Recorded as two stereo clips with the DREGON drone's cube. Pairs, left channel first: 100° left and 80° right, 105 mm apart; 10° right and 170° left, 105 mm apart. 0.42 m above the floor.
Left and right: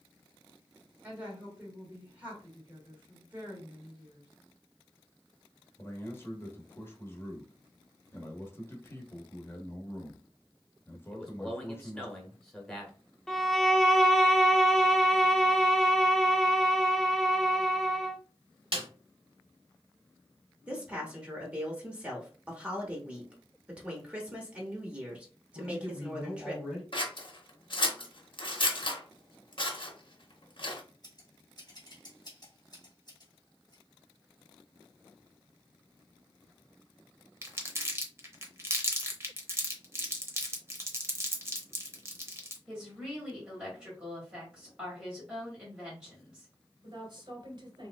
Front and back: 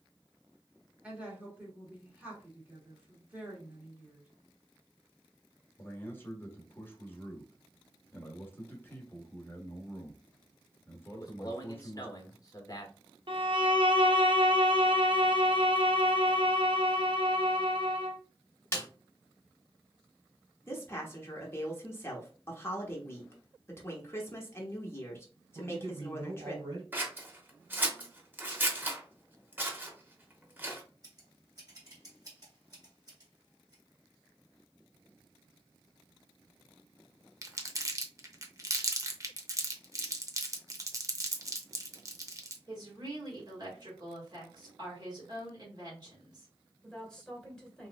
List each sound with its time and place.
1.0 s a woman speaking: 130° right, 1.5 m
5.8 s a man speaking: 50° left, 1.0 m
11.1 s a man speaking: 20° left, 0.9 m
13.3 s a violin: 175° right, 0.5 m
18.7 s a snare drum: 75° right, 1.0 m
20.7 s a woman speaking: 25° right, 1.0 m
25.6 s a man speaking: 155° right, 2 m
26.9 s scissors: 105° left, 0.8 m
31.0 s scissors: 130° left, 1.6 m
37.4 s crumpling: 135° right, 0.7 m
42.7 s a woman speaking: 160° right, 1.9 m
46.8 s a woman speaking: 95° right, 2 m